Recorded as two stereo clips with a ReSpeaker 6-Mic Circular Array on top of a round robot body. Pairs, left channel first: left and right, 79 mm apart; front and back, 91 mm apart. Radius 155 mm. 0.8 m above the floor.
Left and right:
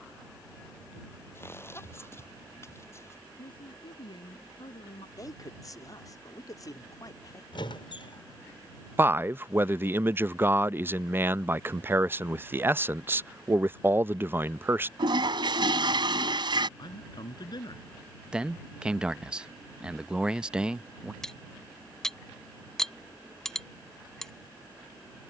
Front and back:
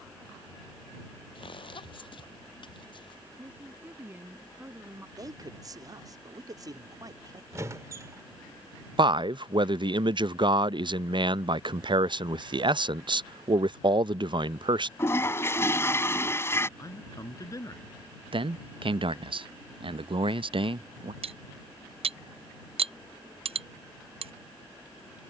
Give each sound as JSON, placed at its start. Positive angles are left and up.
{"t": 1.4, "sound": "footsteps", "azimuth_deg": 30}
{"t": 3.4, "sound": "a woman speaking", "azimuth_deg": 110}
{"t": 5.2, "sound": "a man speaking", "azimuth_deg": 130}
{"t": 7.5, "sound": "a squeak", "azimuth_deg": 120}
{"t": 9.0, "sound": "a man speaking", "azimuth_deg": -155}
{"t": 15.0, "sound": "a toilet flushing", "azimuth_deg": -65}
{"t": 16.8, "sound": "a man speaking", "azimuth_deg": 55}
{"t": 18.3, "sound": "a man speaking", "azimuth_deg": -170}
{"t": 21.2, "sound": "cutlery clinking", "azimuth_deg": 175}